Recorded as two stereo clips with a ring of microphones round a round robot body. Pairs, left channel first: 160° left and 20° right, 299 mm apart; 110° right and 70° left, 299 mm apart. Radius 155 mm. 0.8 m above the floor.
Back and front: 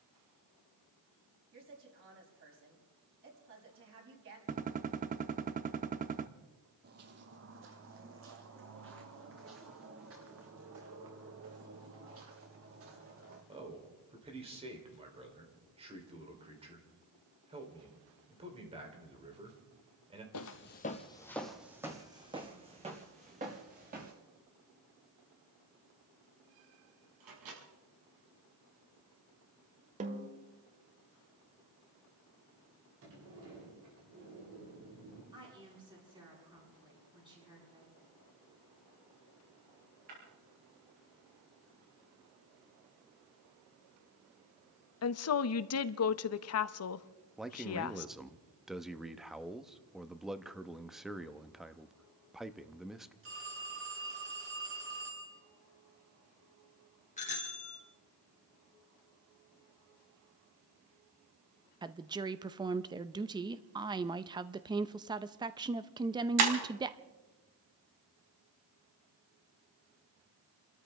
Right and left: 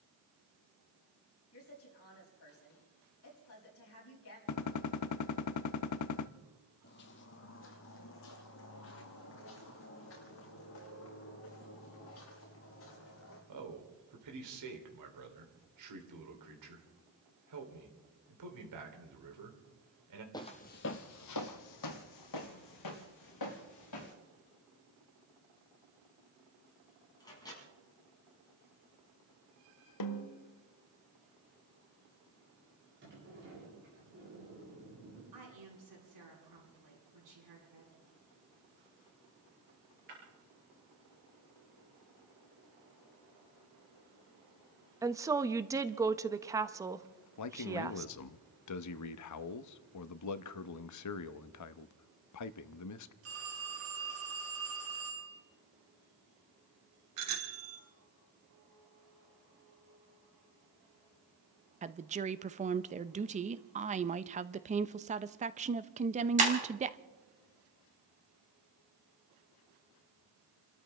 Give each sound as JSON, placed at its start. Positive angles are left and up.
{"t": 1.5, "sound": "a woman speaking", "azimuth_deg": -70, "distance_m": 5.5}
{"t": 4.5, "sound": "a gunshot", "azimuth_deg": -85, "distance_m": 0.5}
{"t": 6.8, "sound": "footsteps", "azimuth_deg": -70, "distance_m": 1.1}
{"t": 13.5, "sound": "a man speaking", "azimuth_deg": 50, "distance_m": 3.0}
{"t": 20.3, "sound": "footsteps", "azimuth_deg": 175, "distance_m": 1.1}
{"t": 27.2, "sound": "a microwave", "azimuth_deg": -35, "distance_m": 6.5}
{"t": 30.0, "sound": "a snare drum", "azimuth_deg": -90, "distance_m": 1.4}
{"t": 33.0, "sound": "a sliding door", "azimuth_deg": 15, "distance_m": 9.0}
{"t": 35.3, "sound": "a woman speaking", "azimuth_deg": 50, "distance_m": 8.0}
{"t": 40.1, "sound": "breaking glass", "azimuth_deg": 15, "distance_m": 6.0}
{"t": 45.0, "sound": "a woman speaking", "azimuth_deg": 145, "distance_m": 0.7}
{"t": 47.4, "sound": "a man speaking", "azimuth_deg": -110, "distance_m": 0.8}
{"t": 53.2, "sound": "a phone ringing", "azimuth_deg": 25, "distance_m": 8.0}
{"t": 57.2, "sound": "a bicycle bell", "azimuth_deg": 90, "distance_m": 3.5}
{"t": 61.8, "sound": "a woman speaking", "azimuth_deg": 35, "distance_m": 0.6}
{"t": 66.4, "sound": "breaking glass", "azimuth_deg": 0, "distance_m": 3.0}